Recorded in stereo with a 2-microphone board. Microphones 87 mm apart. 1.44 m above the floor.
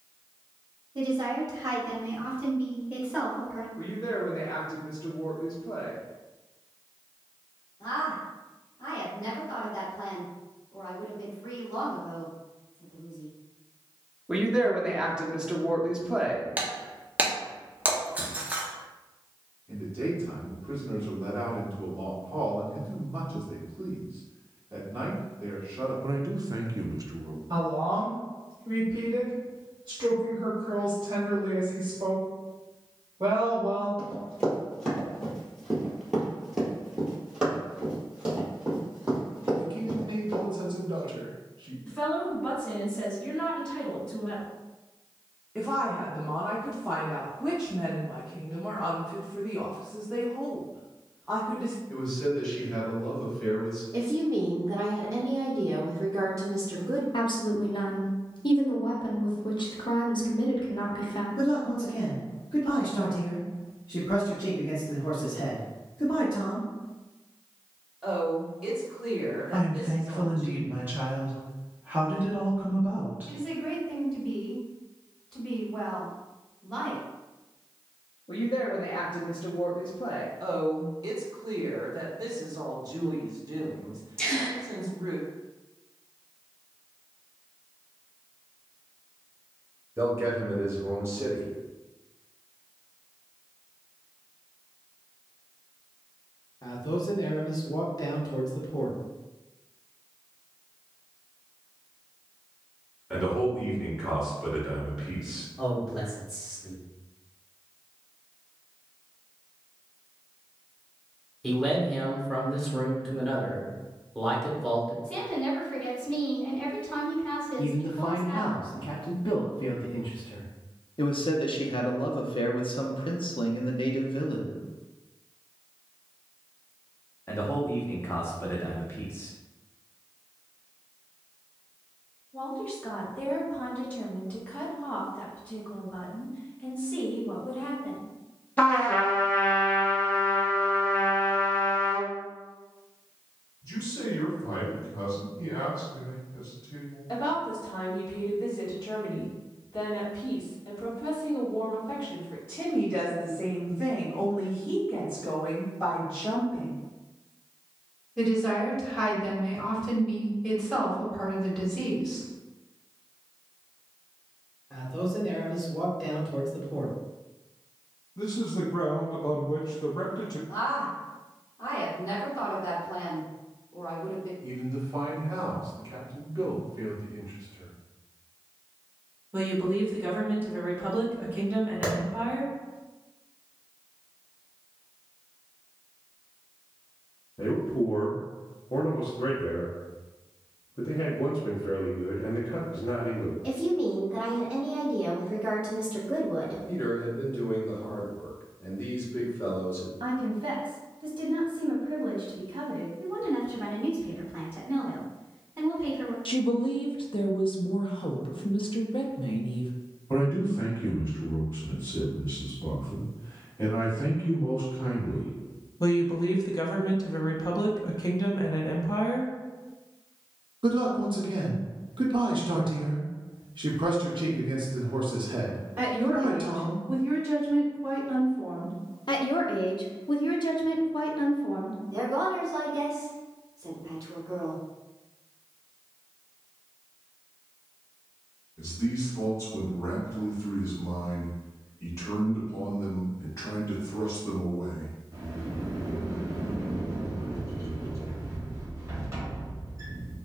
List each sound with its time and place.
0.9 s a woman speaking: 60° right (ahead or behind), 1.0 m; by 3.7 s 5° right (ahead or behind), 1.8 m
3.8 s a woman speaking: 25° left (ahead or behind), 0.9 m
7.8 s a woman speaking: 35° left (ahead or behind), 1.6 m
14.3 s a woman speaking: 10° right (ahead or behind), 0.7 m
16.6 s breaking glass: 20° right (ahead or behind), 0.7 m
19.7 s a man speaking: 25° right (ahead or behind), 1.3 m
26.0 s a man speaking: 45° right (ahead or behind), 0.5 m
27.5 s a woman speaking: 60° right (ahead or behind), 1.0 m
34.0 s running footsteps: 10° left (ahead or behind), 1.9 m; by 40.4 s 15° right (ahead or behind), 2.5 m
39.6 s a man speaking: 65° right (ahead or behind), 0.9 m
41.9 s a woman speaking: 10° left (ahead or behind), 1.9 m
45.5 s a woman speaking: 5° right (ahead or behind), 0.7 m
51.9 s a man speaking: 5° left (ahead or behind), 1.8 m
53.9 s a woman speaking: 40° right (ahead or behind), 0.6 m
57.1 s a woman speaking: 65° left (ahead or behind), 0.9 m
61.4 s a man speaking: 45° left (ahead or behind), 0.8 m
68.0 s a woman speaking: 10° right (ahead or behind), 1.7 m
69.5 s a woman speaking: 20° right (ahead or behind), 0.8 m
73.3 s a woman speaking: centre (ahead or behind), 1.9 m
78.3 s a woman speaking: 75° left (ahead or behind), 0.6 m
80.4 s a woman speaking: 45° right (ahead or behind), 1.0 m
84.2 s a gasp: 10° left (ahead or behind), 0.9 m
90.0 s a man speaking: 30° right (ahead or behind), 0.8 m
96.6 s a man speaking: 45° left (ahead or behind), 0.9 m
103.1 s a man speaking: 5° right (ahead or behind), 1.6 m
105.6 s a man speaking: centre (ahead or behind), 1.5 m
111.4 s a man speaking: 5° left (ahead or behind), 1.2 m
115.0 s a woman speaking: 15° left (ahead or behind), 1.6 m
117.6 s a man speaking: 70° left (ahead or behind), 0.6 m
121.0 s a man speaking: 75° left (ahead or behind), 0.6 m
127.3 s a man speaking: 30° left (ahead or behind), 0.9 m
132.3 s a woman speaking: 15° left (ahead or behind), 1.4 m
138.6 s a trumpet: 15° left (ahead or behind), 0.8 m
143.6 s a man speaking: 50° left (ahead or behind), 2.0 m
147.1 s a woman speaking: 50° left (ahead or behind), 1.7 m
152.5 s a woman speaking: 10° left (ahead or behind), 1.6 m
158.2 s a woman speaking: centre (ahead or behind), 1.9 m
164.7 s a man speaking: 5° left (ahead or behind), 1.5 m
168.2 s a man speaking: 50° left (ahead or behind), 0.6 m
170.5 s a woman speaking: 45° left (ahead or behind), 1.5 m
174.4 s a man speaking: 45° right (ahead or behind), 1.4 m
179.3 s a woman speaking: 20° right (ahead or behind), 1.2 m
181.8 s a clap: 15° right (ahead or behind), 1.2 m
187.4 s a man speaking: 50° left (ahead or behind), 0.7 m
193.4 s a woman speaking: 10° right (ahead or behind), 1.5 m
196.7 s a man speaking: 25° left (ahead or behind), 1.1 m
200.0 s a woman speaking: 65° right (ahead or behind), 0.8 m
203.0 s a woman speaking: 20° right (ahead or behind), 2.0 m
206.2 s a woman speaking: 80° left, 0.6 m
210.1 s a man speaking: 30° left (ahead or behind), 1.8 m
215.8 s a woman speaking: 45° left (ahead or behind), 0.6 m
220.6 s a man speaking: 65° right (ahead or behind), 0.6 m
225.8 s a woman speaking: 30° right (ahead or behind), 1.4 m
229.1 s a woman speaking: 60° left (ahead or behind), 0.7 m
231.9 s a woman speaking: 45° right (ahead or behind), 1.2 m
238.6 s a man speaking: 40° left (ahead or behind), 1.5 m
245.1 s a sliding door: 40° right (ahead or behind), 1.0 m